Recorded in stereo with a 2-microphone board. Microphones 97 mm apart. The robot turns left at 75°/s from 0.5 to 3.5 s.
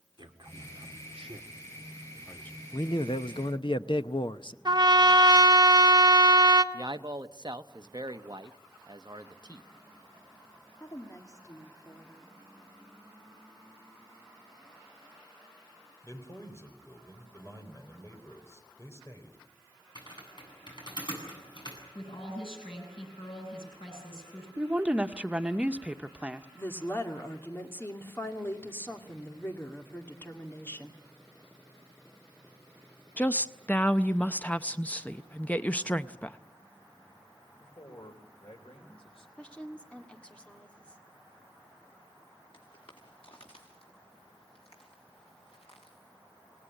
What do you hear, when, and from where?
0.2 s a man speaking: 50° right (ahead or behind), 2.5 m; by 2.6 s 30° left (ahead or behind), 2.5 m
2.7 s a man speaking: 130° left, 0.7 m; by 4.5 s 70° left, 0.7 m
4.7 s a trumpet: 45° right (ahead or behind), 0.9 m
6.7 s a man speaking: 45° right (ahead or behind), 1.0 m
10.8 s a woman speaking: 35° left (ahead or behind), 2 m
16.0 s a man speaking: 25° left (ahead or behind), 4.5 m
19.9 s typing on a keyboard: 55° left (ahead or behind), 8 m
21.9 s a woman speaking: 85° left, 10 m
24.6 s a woman speaking: 15° right (ahead or behind), 0.9 m
26.6 s a woman speaking: 25° left (ahead or behind), 2 m
33.2 s a woman speaking: 15° left (ahead or behind), 0.6 m
37.6 s a man speaking: 75° left (ahead or behind), 3.5 m
39.4 s a woman speaking: 10° left (ahead or behind), 2 m
42.5 s footsteps: 65° left (ahead or behind), 5.5 m; by 46.0 s 80° left, 5.5 m